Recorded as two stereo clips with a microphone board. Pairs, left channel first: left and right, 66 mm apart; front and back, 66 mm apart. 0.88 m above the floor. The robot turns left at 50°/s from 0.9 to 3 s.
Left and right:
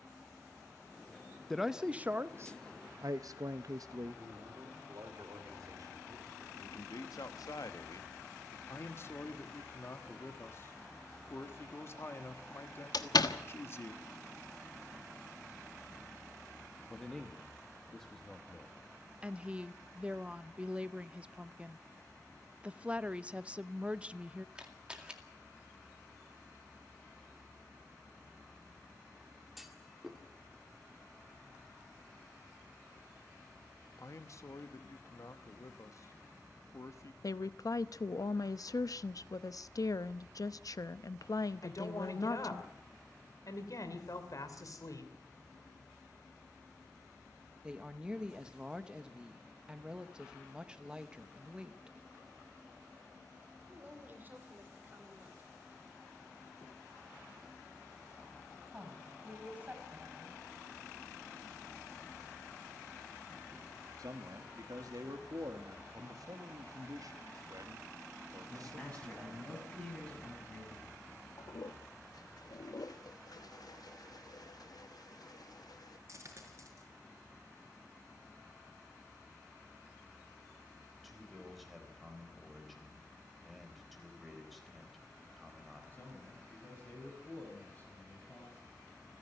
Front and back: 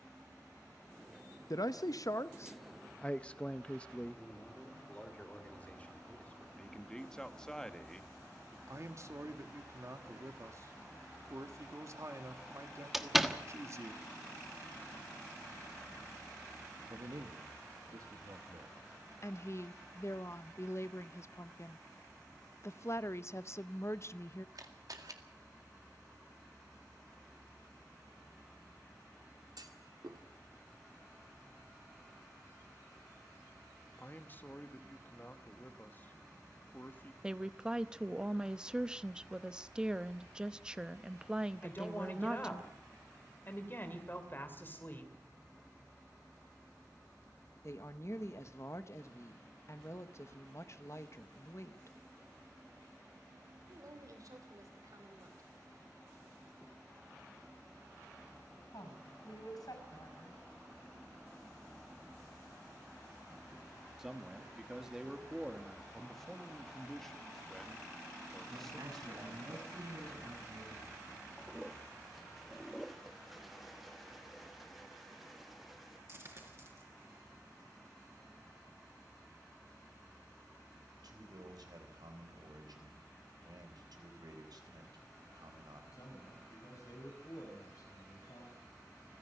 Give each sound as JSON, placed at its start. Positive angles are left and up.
{"t": 1.5, "sound": "a man speaking", "azimuth_deg": 5, "distance_m": 0.6}
{"t": 4.2, "sound": "a man speaking", "azimuth_deg": -70, "distance_m": 3.5}
{"t": 6.6, "sound": "a man speaking", "azimuth_deg": 75, "distance_m": 1.2}
{"t": 8.7, "sound": "a man speaking", "azimuth_deg": 140, "distance_m": 1.3}
{"t": 12.9, "sound": "a door slam", "azimuth_deg": 95, "distance_m": 1.2}
{"t": 16.9, "sound": "a man speaking", "azimuth_deg": 175, "distance_m": 1.2}
{"t": 19.2, "sound": "a woman speaking", "azimuth_deg": -20, "distance_m": 0.6}
{"t": 24.6, "sound": "a camera shutter", "azimuth_deg": -165, "distance_m": 2.0}
{"t": 29.6, "sound": "a clunk", "azimuth_deg": -175, "distance_m": 1.9}
{"t": 34.0, "sound": "a man speaking", "azimuth_deg": 55, "distance_m": 1.1}
{"t": 37.2, "sound": "a woman speaking", "azimuth_deg": 105, "distance_m": 0.6}
{"t": 41.6, "sound": "a woman speaking", "azimuth_deg": 60, "distance_m": 3.0}
{"t": 47.6, "sound": "a woman speaking", "azimuth_deg": -15, "distance_m": 1.2}
{"t": 53.7, "sound": "a woman speaking", "azimuth_deg": -150, "distance_m": 2.5}
{"t": 58.7, "sound": "a woman speaking", "azimuth_deg": -20, "distance_m": 7.0}
{"t": 64.0, "sound": "a man speaking", "azimuth_deg": -100, "distance_m": 1.7}
{"t": 65.9, "sound": "a man speaking", "azimuth_deg": -85, "distance_m": 1.3}
{"t": 68.5, "sound": "a man speaking", "azimuth_deg": 165, "distance_m": 7.0}
{"t": 71.4, "sound": "a toilet flushing", "azimuth_deg": 90, "distance_m": 0.9}
{"t": 76.1, "sound": "a dropped coin", "azimuth_deg": -135, "distance_m": 5.0}
{"t": 81.0, "sound": "a man speaking", "azimuth_deg": 180, "distance_m": 4.0}
{"t": 85.9, "sound": "a man speaking", "azimuth_deg": 25, "distance_m": 6.0}